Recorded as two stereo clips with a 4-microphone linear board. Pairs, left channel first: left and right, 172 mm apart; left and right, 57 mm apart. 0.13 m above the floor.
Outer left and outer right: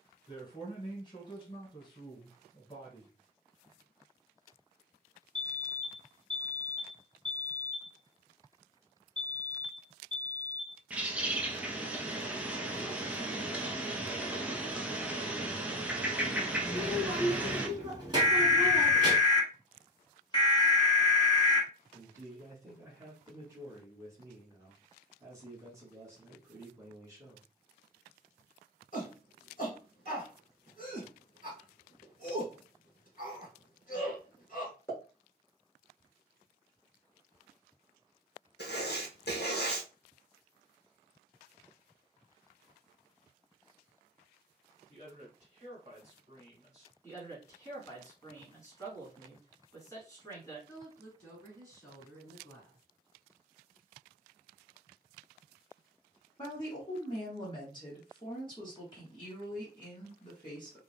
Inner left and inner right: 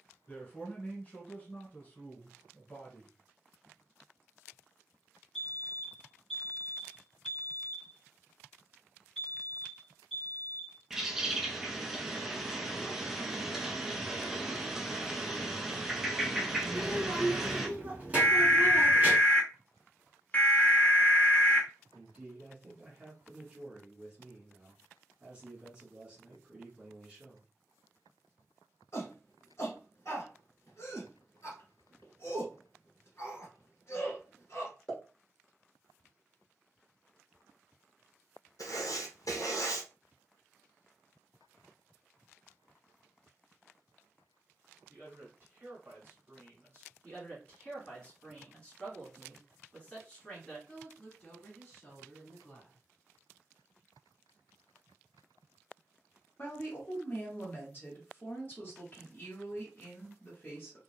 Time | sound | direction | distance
0.3 | a man speaking | 25° left (ahead or behind) | 1.1 m
5.3 | a fire alarm | 10° left (ahead or behind) | 2 m
10.9 | a bird | 10° right (ahead or behind) | 0.6 m
16.7 | a child speaking | 25° right (ahead or behind) | 1.1 m
18.1 | an alarm | 25° left (ahead or behind) | 1.0 m
21.9 | a man speaking | 15° right (ahead or behind) | 1.2 m
28.9 | a shout | 45° left (ahead or behind) | 1.8 m
34.9 | a pop | 15° left (ahead or behind) | 1.6 m
38.6 | writing | 80° left | 0.8 m
44.9 | a man speaking | 35° right (ahead or behind) | 2 m
47.0 | a man speaking | 20° left (ahead or behind) | 1.5 m
50.7 | a woman speaking | 15° left (ahead or behind) | 2 m
56.4 | a woman speaking | 30° left (ahead or behind) | 1.2 m